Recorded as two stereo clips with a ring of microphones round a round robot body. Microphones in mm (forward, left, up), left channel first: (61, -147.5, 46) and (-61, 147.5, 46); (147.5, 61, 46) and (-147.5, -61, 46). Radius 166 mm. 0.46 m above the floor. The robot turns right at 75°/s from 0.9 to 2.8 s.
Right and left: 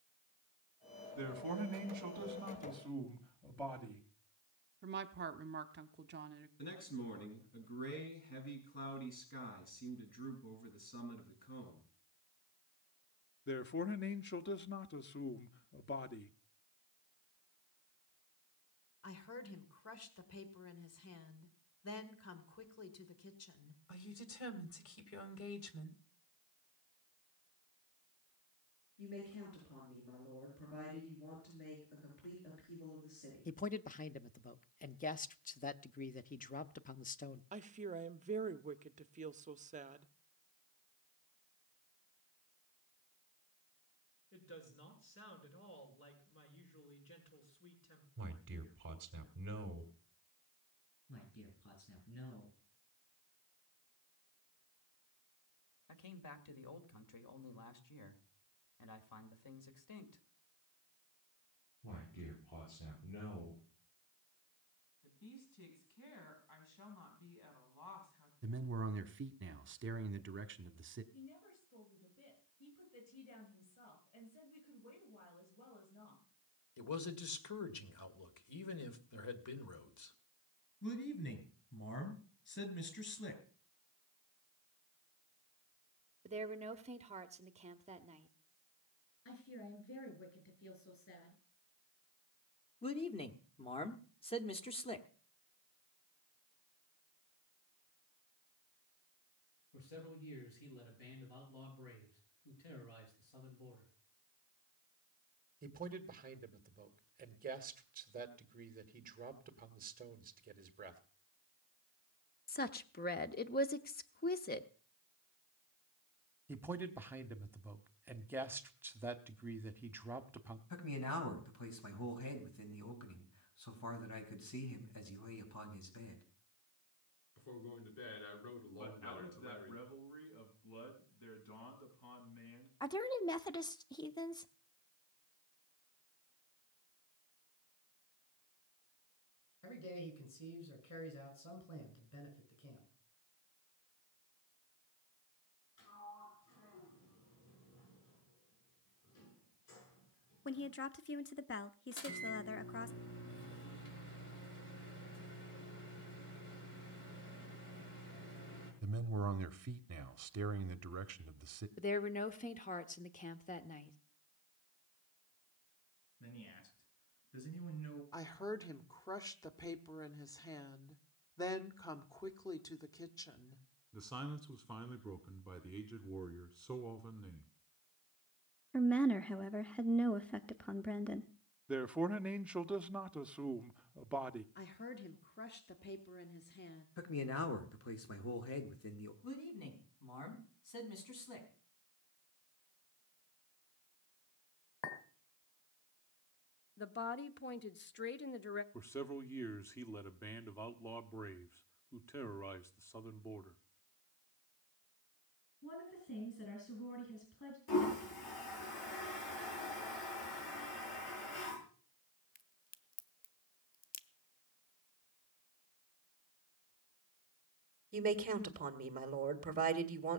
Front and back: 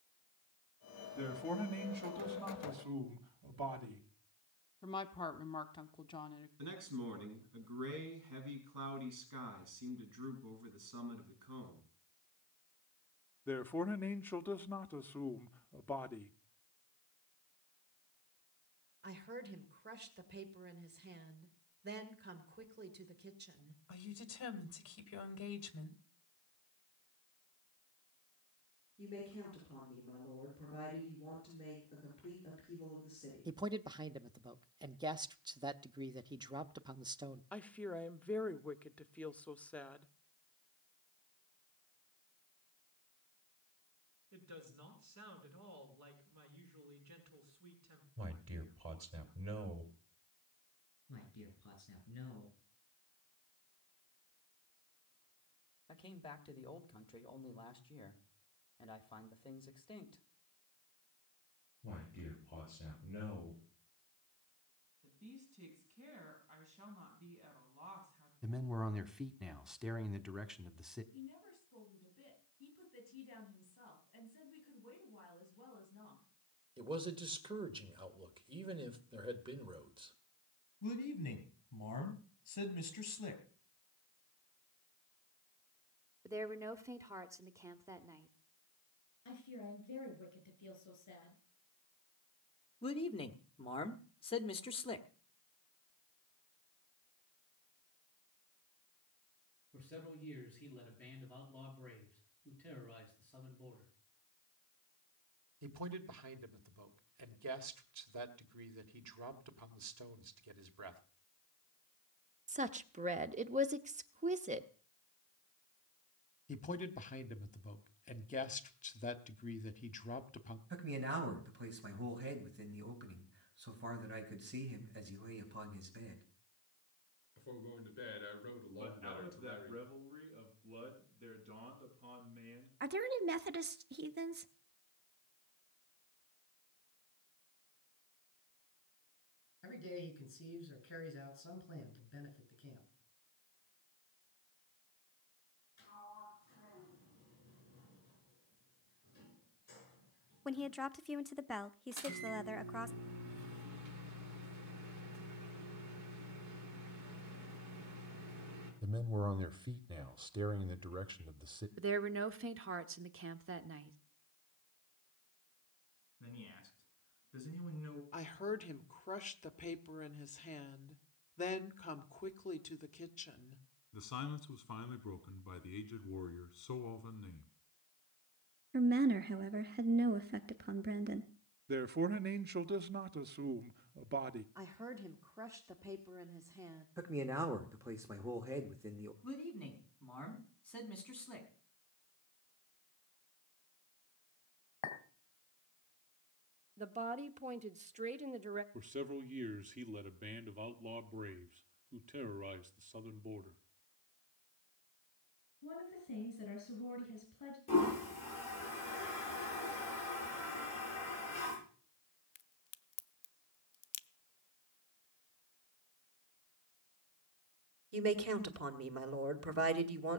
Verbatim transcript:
De voorgenemen nata sum, a body. For my part, remarked Uncle John in The next agreement. morning, a gray, heavy, cloudy sky seemed to droop over the summit of the cone. De voorgenemen nata sum, a body. I heard him crush the paper in his hand, then come quickly to the kitchen. Are you determined to keep your engagement? You may count upon me, my lord, provided you want to make a complete upheaval of the city. He pointed behind him at the boat, and gasped to that degree that he dropped upon the stone. I fear I am very wicked to feel so sad. It does not sound at all like my usually gentle, sweet temper. My dear Podsnap, no. My dear Podsnap, no. I came back to the old country only last year, and I find the things extinct. My dear Podsnap, no. The beast takes care, I shall not be at a loss how to... The men were on their feet now, staring in the direction of the city. He never scolded a bit. He put the tea down himself, and said we could wait a while as well as not. It was a discouraging outlook, even if there had been roads. Good evening, marm, said Mister Slick. There were no faint hearts in the camp that night. I fear I am very wicked to feel so sad. Good evening, marm, said Mister Slick. For several years he led a band of outlaw braves who terrorized the southern border. He pointed behind him at the boat, and gasped to that degree that he dropped upon the stones to get his breath. Such bread, it was exquisite. He pointed behind him at the boat, and gasped to that degree that he dropped upon... It took me an hour to place my whole head within the opening, so far that I could see him as he lay upon his bed. Before going to bed, I wrote a long but letter to that Larry. Revelry of blood there dawned upon man. Are there any Methodist heathens? Every day he conceives or carries out some plan to benefit the camp. When he had dropped a few into the belt, he switched the leather across... The men were on their feet now, staring in the direction of the city. There were no faint hearts in the camp that night. Then he asked, does anyone know... I heard him crush the paper in his hand, then come quickly to the kitchen. The silence was finally broken by the aged warrior so often named. Her manner, however, had no effect upon Brandon. Therefore an angel does not assume a body. I heard him crush the paper in his hand. It took me an hour to place my whole head within the... Good evening, marm, said Mister Slick. The body pointed straight in the direction... For several years he led a band of outlaw braves who terrorized the southern border. One of the things that our sorority has pledged... You may count upon me, my lord, provided you want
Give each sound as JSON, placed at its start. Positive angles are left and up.
{"t": 1.2, "sound": "a man speaking", "azimuth_deg": 85, "distance_m": 2.5}
{"t": 4.8, "sound": "a woman speaking", "azimuth_deg": 90, "distance_m": 1.0}
{"t": 6.6, "sound": "a man speaking", "azimuth_deg": -130, "distance_m": 6.0}
{"t": 13.5, "sound": "a man speaking", "azimuth_deg": -55, "distance_m": 0.9}
{"t": 19.0, "sound": "a woman speaking", "azimuth_deg": -100, "distance_m": 1.9}
{"t": 23.9, "sound": "a woman speaking", "azimuth_deg": -20, "distance_m": 2.0}
{"t": 29.0, "sound": "a woman speaking", "azimuth_deg": -50, "distance_m": 7.0}
{"t": 33.5, "sound": "a man speaking", "azimuth_deg": -95, "distance_m": 0.7}
{"t": 37.5, "sound": "a woman speaking", "azimuth_deg": 100, "distance_m": 0.7}
{"t": 44.3, "sound": "a woman speaking", "azimuth_deg": -120, "distance_m": 6.5}
{"t": 48.2, "sound": "a man speaking", "azimuth_deg": 160, "distance_m": 2.5}
{"t": 51.1, "sound": "a man speaking", "azimuth_deg": -20, "distance_m": 7.5}
{"t": 55.9, "sound": "a man speaking", "azimuth_deg": -50, "distance_m": 2.0}
{"t": 61.8, "sound": "a man speaking", "azimuth_deg": -40, "distance_m": 8.0}
{"t": 65.0, "sound": "a woman speaking", "azimuth_deg": -90, "distance_m": 4.0}
{"t": 68.4, "sound": "a man speaking", "azimuth_deg": 115, "distance_m": 1.3}
{"t": 71.1, "sound": "a woman speaking", "azimuth_deg": -25, "distance_m": 8.5}
{"t": 76.8, "sound": "a man speaking", "azimuth_deg": -85, "distance_m": 2.0}
{"t": 80.8, "sound": "a man speaking", "azimuth_deg": -10, "distance_m": 4.0}
{"t": 86.2, "sound": "a woman speaking", "azimuth_deg": 135, "distance_m": 1.1}
{"t": 89.2, "sound": "a woman speaking", "azimuth_deg": -20, "distance_m": 9.0}
{"t": 92.8, "sound": "a man speaking", "azimuth_deg": -25, "distance_m": 1.2}
{"t": 99.7, "sound": "a man speaking", "azimuth_deg": -65, "distance_m": 9.5}
{"t": 105.6, "sound": "a man speaking", "azimuth_deg": 175, "distance_m": 1.8}
{"t": 112.5, "sound": "a woman speaking", "azimuth_deg": -105, "distance_m": 0.9}
{"t": 116.5, "sound": "a man speaking", "azimuth_deg": 40, "distance_m": 1.3}
{"t": 120.7, "sound": "a man speaking", "azimuth_deg": -100, "distance_m": 4.0}
{"t": 127.4, "sound": "a man speaking", "azimuth_deg": -40, "distance_m": 6.0}
{"t": 128.8, "sound": "a man speaking", "azimuth_deg": -90, "distance_m": 5.5}
{"t": 132.8, "sound": "a woman speaking", "azimuth_deg": -135, "distance_m": 0.9}
{"t": 139.6, "sound": "a man speaking", "azimuth_deg": -30, "distance_m": 6.5}
{"t": 145.8, "sound": "a sliding door", "azimuth_deg": -40, "distance_m": 9.0}
{"t": 150.4, "sound": "a woman speaking", "azimuth_deg": -65, "distance_m": 0.8}
{"t": 151.9, "sound": "a microwave", "azimuth_deg": -125, "distance_m": 5.5}
{"t": 158.8, "sound": "a man speaking", "azimuth_deg": 130, "distance_m": 1.0}
{"t": 161.8, "sound": "a woman speaking", "azimuth_deg": -125, "distance_m": 1.1}
{"t": 166.2, "sound": "a man speaking", "azimuth_deg": -25, "distance_m": 6.5}
{"t": 168.1, "sound": "a woman speaking", "azimuth_deg": -5, "distance_m": 1.1}
{"t": 173.9, "sound": "a man speaking", "azimuth_deg": 20, "distance_m": 1.2}
{"t": 178.7, "sound": "a woman speaking", "azimuth_deg": -150, "distance_m": 0.7}
{"t": 181.7, "sound": "a man speaking", "azimuth_deg": -165, "distance_m": 0.7}
{"t": 184.6, "sound": "a woman speaking", "azimuth_deg": -85, "distance_m": 1.2}
{"t": 187.0, "sound": "a man speaking", "azimuth_deg": -80, "distance_m": 1.4}
{"t": 189.2, "sound": "a man speaking", "azimuth_deg": -65, "distance_m": 5.5}
{"t": 194.8, "sound": "a clink", "azimuth_deg": -20, "distance_m": 2.5}
{"t": 196.8, "sound": "a woman speaking", "azimuth_deg": -100, "distance_m": 0.9}
{"t": 198.7, "sound": "a man speaking", "azimuth_deg": -140, "distance_m": 1.1}
{"t": 205.6, "sound": "a woman speaking", "azimuth_deg": -15, "distance_m": 4.0}
{"t": 207.7, "sound": "a toilet flushing", "azimuth_deg": -50, "distance_m": 7.5}
{"t": 212.3, "sound": "a crack", "azimuth_deg": -5, "distance_m": 0.7}
{"t": 217.9, "sound": "a woman speaking", "azimuth_deg": 170, "distance_m": 1.9}